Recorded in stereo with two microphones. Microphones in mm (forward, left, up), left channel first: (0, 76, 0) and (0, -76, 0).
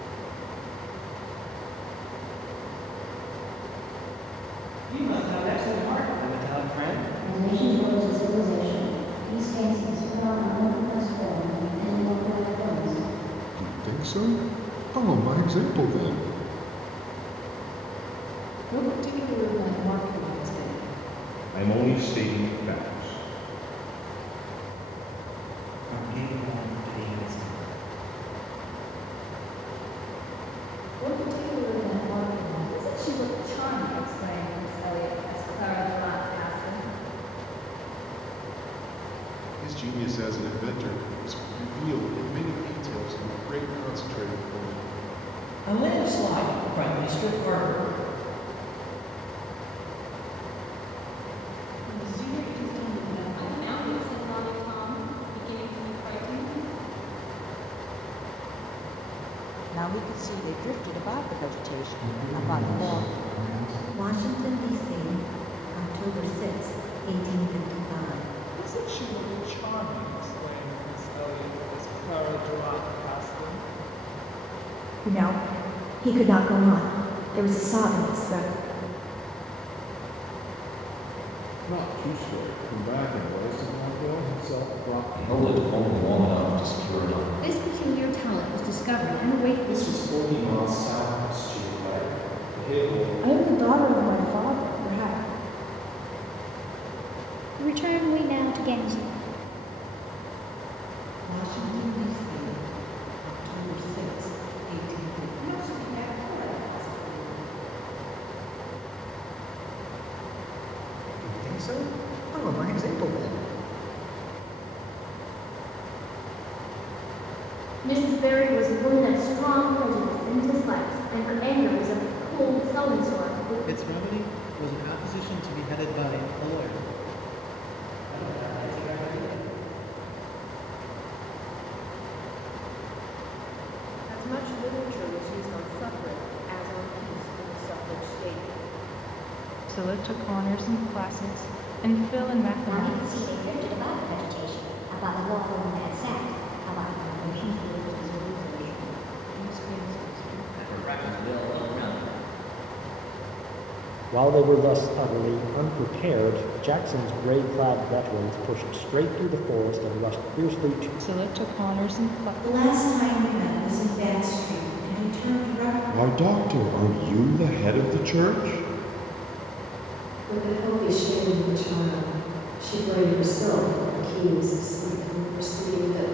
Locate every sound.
4.9 s a man speaking: 85° right, 2.5 m; by 7.2 s 5° right (ahead or behind), 1.2 m
7.2 s a woman speaking: 75° right (ahead or behind), 4 m
13.6 s a man speaking: 40° right (ahead or behind), 0.8 m
18.7 s a woman speaking: 75° left (ahead or behind), 1.8 m
21.5 s a man speaking: 80° left, 0.7 m
25.9 s a man speaking: 80° right, 2.5 m
31.0 s a woman speaking: 30° left (ahead or behind), 3.5 m
32.7 s a woman speaking: 75° left (ahead or behind), 0.9 m
39.6 s a man speaking: centre (ahead or behind), 1.3 m
45.7 s a man speaking: 60° left (ahead or behind), 1.6 m
51.9 s a woman speaking: 50° left (ahead or behind), 2.5 m
53.4 s a woman speaking: 30° left (ahead or behind), 2 m
59.7 s a woman speaking: 25° left (ahead or behind), 0.5 m
62.0 s a man speaking: 60° right (ahead or behind), 1.1 m
63.9 s a woman speaking: 15° right (ahead or behind), 1.4 m
68.6 s a woman speaking: 45° left (ahead or behind), 1.1 m
75.0 s a woman speaking: 5° right (ahead or behind), 0.8 m
81.7 s a man speaking: 70° left (ahead or behind), 0.6 m
85.1 s a man speaking: 55° left (ahead or behind), 2 m
87.4 s a woman speaking: 65° left (ahead or behind), 1.1 m
89.7 s a man speaking: 45° right (ahead or behind), 1.6 m
93.2 s a woman speaking: 35° right (ahead or behind), 1.2 m
97.6 s a woman speaking: 55° right (ahead or behind), 0.6 m
101.2 s a woman speaking: 60° right (ahead or behind), 1.8 m
105.4 s a woman speaking: 75° right (ahead or behind), 2.5 m
111.2 s a man speaking: centre (ahead or behind), 1.4 m
117.8 s a woman speaking: 20° left (ahead or behind), 2 m
123.7 s a man speaking: 75° left (ahead or behind), 0.8 m
128.1 s a man speaking: 70° right (ahead or behind), 3.5 m
134.1 s a woman speaking: 15° left (ahead or behind), 1.1 m
139.7 s a woman speaking: 10° left (ahead or behind), 0.7 m
142.7 s a woman speaking: 30° right (ahead or behind), 1.5 m
147.0 s a woman speaking: 60° left (ahead or behind), 1.4 m
150.5 s a man speaking: 70° left (ahead or behind), 1.1 m
154.1 s a man speaking: 55° right (ahead or behind), 0.6 m
161.0 s a woman speaking: 40° right (ahead or behind), 0.5 m
162.4 s a woman speaking: 75° right (ahead or behind), 4 m
165.9 s a man speaking: 60° right (ahead or behind), 0.6 m
170.3 s a woman speaking: 60° right (ahead or behind), 4 m